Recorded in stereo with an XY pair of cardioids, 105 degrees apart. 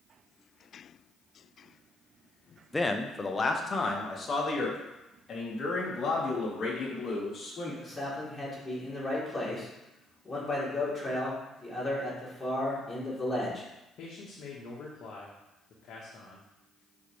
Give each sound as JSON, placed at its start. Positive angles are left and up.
{"t": 2.7, "sound": "a man speaking", "azimuth_deg": 10, "distance_m": 0.8}
{"t": 7.8, "sound": "a man speaking", "azimuth_deg": 20, "distance_m": 4.0}
{"t": 14.0, "sound": "a man speaking", "azimuth_deg": 65, "distance_m": 1.7}